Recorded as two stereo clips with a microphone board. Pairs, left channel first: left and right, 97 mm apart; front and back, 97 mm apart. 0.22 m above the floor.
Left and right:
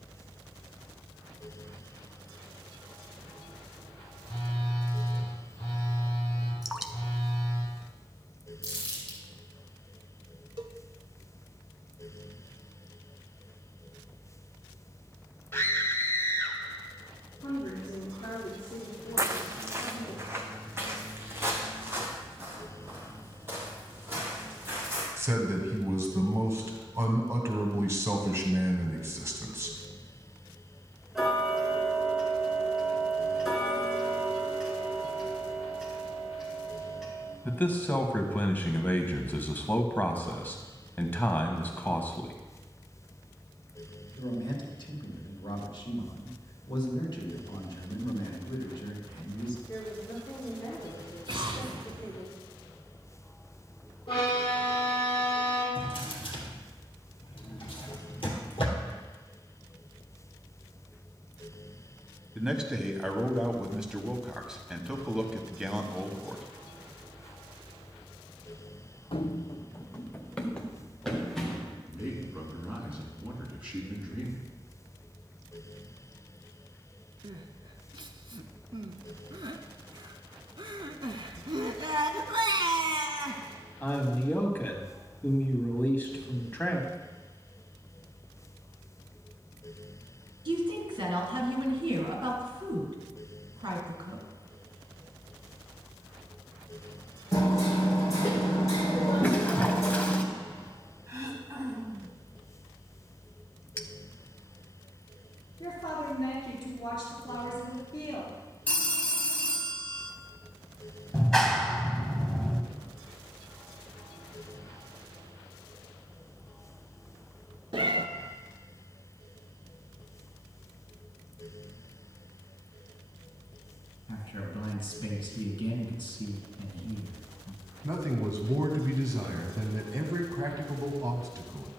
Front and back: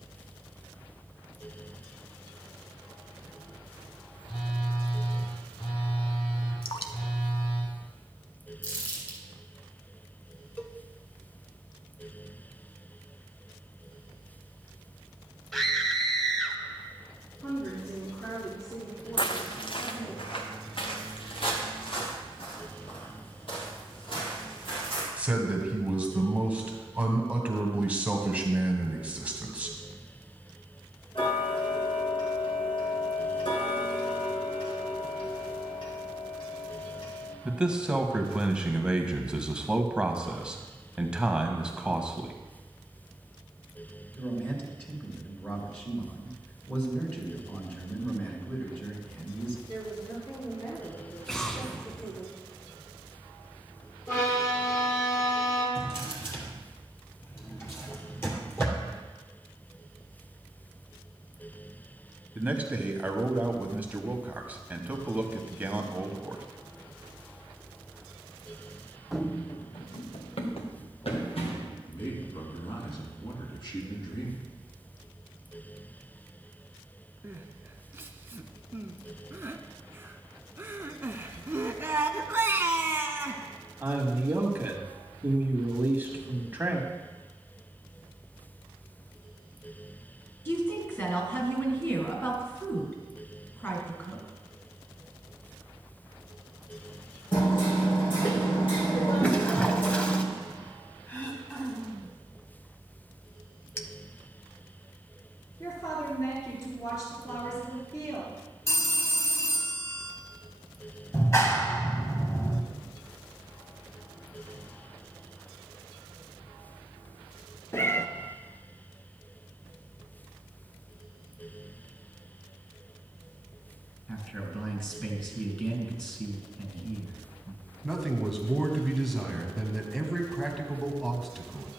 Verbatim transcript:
Said that he was the most unutterably selfish man in existence. But this self-replenishing of agents is a slow process, and time is costly. The romantic temperament of Robert Schumann was nurtured upon German romantic literature and music. There was nothing romantic except the The next day, I rode out with Mister Wilcox and took a look at the gallant old horse. The maiden rubbed her eyes and wondered if she'd been dreaming. I'm Nyoka, whom you released from the trap. You think then I'll have you in here about the food? Cried the cook. Your father meant you to watch the flowers in the field. After a blank space, he again could see and hear. Nothing was more to be desired than that every practicable obstacle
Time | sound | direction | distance
4.2 | a phone buzzing | 15° left | 5 m
6.6 | dripping | 5° right | 0.7 m
8.6 | crumpling | 60° left | 4 m
10.6 | a cowbell | 70° right | 0.6 m
15.5 | a scream | 85° left | 1.2 m
17.4 | a woman speaking | 55° left | 3 m
19.2 | footsteps | 30° right | 0.7 m
25.2 | a man speaking | 120° right | 1.4 m
31.1 | ticking | 5° right | 2 m
37.5 | a man speaking | 115° left | 1.0 m
44.2 | a man speaking | 65° left | 3 m
49.7 | a woman speaking | 35° left | 5 m
51.3 | an explosion | 85° right | 1.0 m
54.1 | a violin | 60° left | 3 m
55.8 | a drawer | 65° left | 2.5 m
62.4 | a man speaking | 160° right | 1.0 m
69.1 | running footsteps | 90° left | 0.7 m
71.8 | a man speaking | 15° right | 3 m
77.2 | crying | 115° right | 0.7 m
83.8 | a man speaking | 135° left | 1.4 m
90.5 | a woman speaking | 65° right | 2.5 m
97.3 | hammering | 30° left | 4 m
99.2 | a toilet flushing | 50° left | 0.9 m
101.1 | throat clearing | 55° right | 1.5 m
103.8 | a clink | 30° left | 0.6 m
105.6 | a woman speaking | 50° left | 3.5 m
108.7 | a phone ringing | 30° left | 1.1 m
111.1 | a clap | 10° left | 1.1 m
117.7 | a cat meowing | 65° right | 0.6 m
124.1 | a man speaking | 80° left | 2.5 m
127.8 | a man speaking | 90° right | 1.2 m